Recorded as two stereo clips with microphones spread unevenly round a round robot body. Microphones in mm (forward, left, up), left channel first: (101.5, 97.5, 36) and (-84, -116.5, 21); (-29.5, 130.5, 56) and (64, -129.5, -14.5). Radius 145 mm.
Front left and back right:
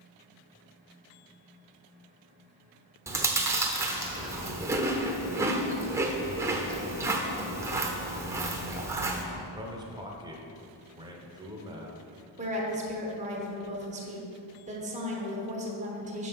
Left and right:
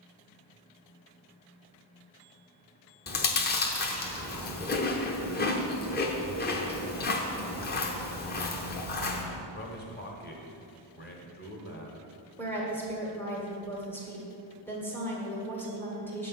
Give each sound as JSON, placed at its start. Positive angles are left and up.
{"t": 3.1, "sound": "chewing", "azimuth_deg": 165, "distance_m": 0.8}
{"t": 9.6, "sound": "a man speaking", "azimuth_deg": 165, "distance_m": 1.0}
{"t": 12.4, "sound": "a woman speaking", "azimuth_deg": -145, "distance_m": 1.2}